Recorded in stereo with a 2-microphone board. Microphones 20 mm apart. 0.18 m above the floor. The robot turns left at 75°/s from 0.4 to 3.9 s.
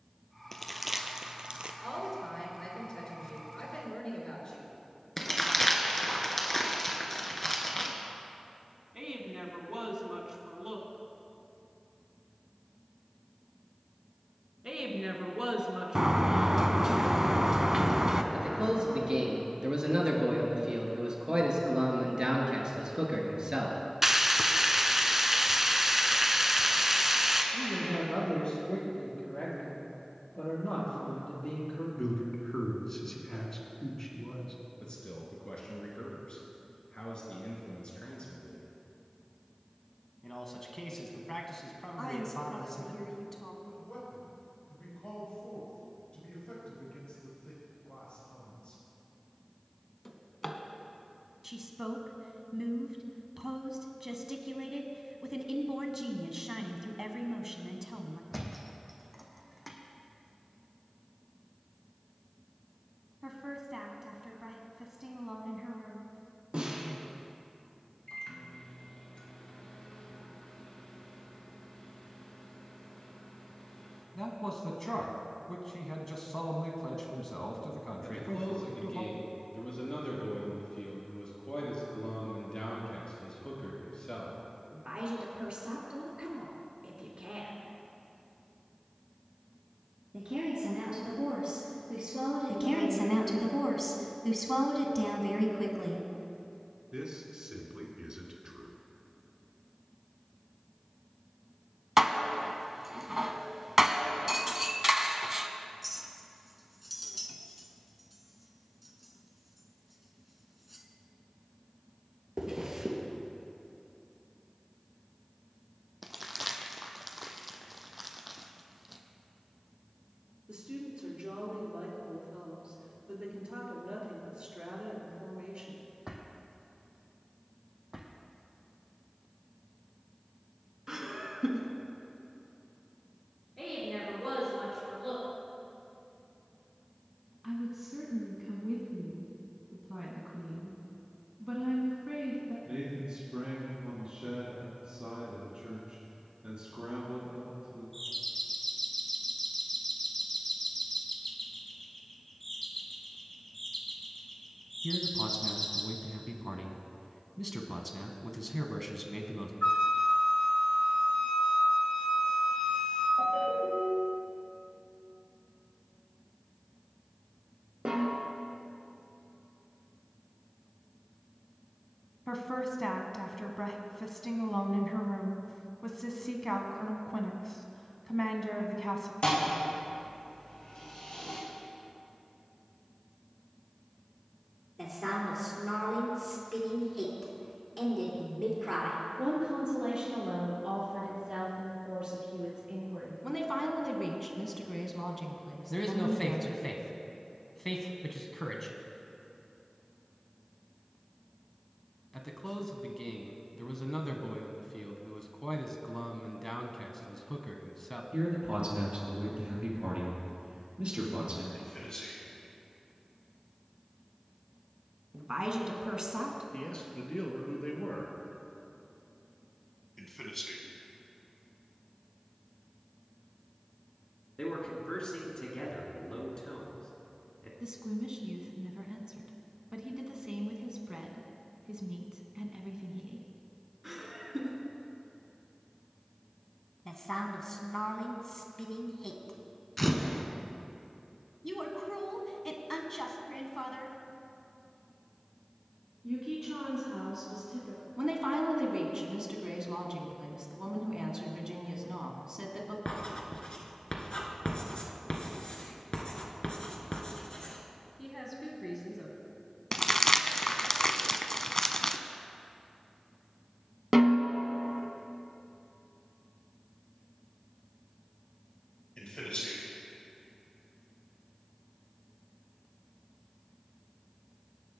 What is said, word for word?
All the time. I've been touching you. I've been learning about you. Abe never was much for look. Abe never was much for look. At the close of the game, there was another boy on the field who was quite as glum and downcast as Hooker himself. You may have others strictly corrected, but are not fluent in being correct. Nobody hears as you ask who she was. But still, the question recurs. How is the influence transmitted? In all such cases, the practice is probably I am surprised to hear you talk. A weapon had been called forth to be effective against the thick glass helmets. She spoke, moved, posed, gesticulated, with an inborn genius shining through every motion and tone like... Her first act after breakfasting alone in her room. That was the charter, which he had just solemnly pledged himself to the country. At the close of the game, there was another boy on the field who was quite as glum and downcast as Hooker himself. Advise you to purse something. Come on, if you can. They carried some out to the horse, who swallowed it. They carried some out to the horse, who swallowed it down very quickly. This simply isn't true. The students are jolly, likable fellows, but they can talk of nothing but strata and formation. Abe never was much for look. I would certainly come with you, replied the queen, but I am afraid that... Nathan sprang upon the shed at the side of the church and scrambled up to the... Here the Potsnaps await the happy party. Mister Potsnap, with his hairbrushes, made the most... Her first act after breakfasting alone in her room was to seek out Colonel Quinnox, commander of the castle. The sound of snarling, spitting hate ended in mid-cry. One consolation alone offered itself in the course of Hewitt's inquiry. When they finally reached Mister Gray's lodging place... There is no faith to faith. Faith which is courage. At the close of the game, there was another boy on the field who was quite as glum and downcast as Hooker himself. Here the Potsnaps await the happy party. Mister Potsnap. Infinity. Advise you to purse something. He asked the dealer who they were. Infinity. They were conversing together in low tones. The squeamish youth never answered, but he did the same with his bread, his meat, and everything he ate. The sound of snarling, spitting hate. You are cruel and unjust, grandfather. Yuki-chan's house was typical. When they finally reached Mister Gray's lodging place, the woman who answered Virginia's knock said that both... He has good reasons of... Infinity.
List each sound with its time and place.
0.5 s crumpling: 20° left (ahead or behind), 1.0 m; by 1.7 s 70° right (ahead or behind), 1.0 m
1.8 s a woman speaking: 145° right, 3 m; by 4.7 s 60° left, 3 m
5.2 s crumpling: 15° left (ahead or behind), 1.6 m
8.9 s a woman speaking: 30° right (ahead or behind), 1.9 m
14.6 s a woman speaking: 35° right (ahead or behind), 1.8 m
15.9 s a sliding door: 30° right (ahead or behind), 0.7 m
18.3 s a man speaking: 45° right (ahead or behind), 2.5 m
24.0 s frying: 20° right (ahead or behind), 1.0 m
27.5 s a man speaking: 60° left (ahead or behind), 3.5 m
31.9 s a man speaking: 20° left (ahead or behind), 2 m
34.8 s a man speaking: 60° left (ahead or behind), 2 m
40.2 s a man speaking: 20° left (ahead or behind), 1.3 m
42.0 s a woman speaking: 20° left (ahead or behind), 1.6 m
43.6 s a man speaking: 70° left (ahead or behind), 5 m
50.0 s a drawer: 25° left (ahead or behind), 1.0 m
51.4 s a woman speaking: 20° right (ahead or behind), 1.0 m
58.3 s a thud: centre (ahead or behind), 1.6 m
63.2 s a woman speaking: 20° right (ahead or behind), 1.0 m
66.5 s a snare drum: 75° right (ahead or behind), 5 m
68.1 s a microwave: 60° left (ahead or behind), 2.5 m
74.2 s a man speaking: 20° left (ahead or behind), 1.3 m
78.0 s a man speaking: 50° left (ahead or behind), 3 m
84.7 s a woman speaking: 65° right (ahead or behind), 3.5 m
90.1 s a woman speaking: 60° right (ahead or behind), 2.5 m
92.5 s a woman speaking: 10° left (ahead or behind), 1.5 m
96.9 s a man speaking: 45° right (ahead or behind), 2.5 m
102.0 s dishes clattering: 20° right (ahead or behind), 0.8 m
105.8 s a clink: 5° right (ahead or behind), 1.0 m
112.4 s a zipper: 40° right (ahead or behind), 2.5 m
116.0 s crumpling: centre (ahead or behind), 1.0 m
120.5 s a woman speaking: 65° right (ahead or behind), 3.5 m
126.1 s a drawer: 25° right (ahead or behind), 1.6 m
130.9 s laughter: 35° right (ahead or behind), 2.0 m
133.6 s a woman speaking: 10° left (ahead or behind), 3 m
137.4 s a woman speaking: 10° right (ahead or behind), 1.6 m
142.7 s a man speaking: 55° right (ahead or behind), 4 m
147.9 s a doorbell: 20° left (ahead or behind), 1.5 m
154.8 s a man speaking: 5° left (ahead or behind), 1.1 m
159.6 s a flute: 85° left, 2.5 m
163.2 s a ringtone: 40° left (ahead or behind), 3.5 m
167.8 s a snare drum: 70° right (ahead or behind), 3 m
172.3 s a woman speaking: 10° left (ahead or behind), 1.1 m
179.2 s a thud: 70° left (ahead or behind), 4.5 m
184.8 s a woman speaking: centre (ahead or behind), 4 m
189.2 s a woman speaking: 45° right (ahead or behind), 4 m
193.2 s a woman speaking: 5° left (ahead or behind), 1.3 m
195.7 s a man speaking: 15° left (ahead or behind), 1.1 m
202.1 s a man speaking: 15° left (ahead or behind), 1.0 m
208.1 s a man speaking: 70° right (ahead or behind), 3 m
211.5 s a man speaking: 35° left (ahead or behind), 3.5 m
215.1 s a woman speaking: 40° right (ahead or behind), 1.7 m
216.5 s a man speaking: 55° left (ahead or behind), 2.5 m
220.0 s a man speaking: 15° left (ahead or behind), 1.2 m
224.4 s a man speaking: 45° left (ahead or behind), 2.5 m
227.6 s a woman speaking: 40° right (ahead or behind), 1.5 m
233.8 s laughter: 15° right (ahead or behind), 2.5 m
236.8 s a woman speaking: 25° left (ahead or behind), 1.3 m
239.8 s a camera shutter: 10° left (ahead or behind), 1.1 m
241.4 s a woman speaking: 15° left (ahead or behind), 1.1 m
246.0 s a woman speaking: 20° right (ahead or behind), 2 m
248.0 s a woman speaking: 35° right (ahead or behind), 1.8 m
252.8 s writing: 55° left (ahead or behind), 1.6 m
258.0 s a woman speaking: centre (ahead or behind), 1.1 m
259.7 s crumpling: 30° left (ahead or behind), 0.6 m
263.9 s a snare drum: 20° right (ahead or behind), 1.0 m
269.0 s a man speaking: 60° left (ahead or behind), 4.5 m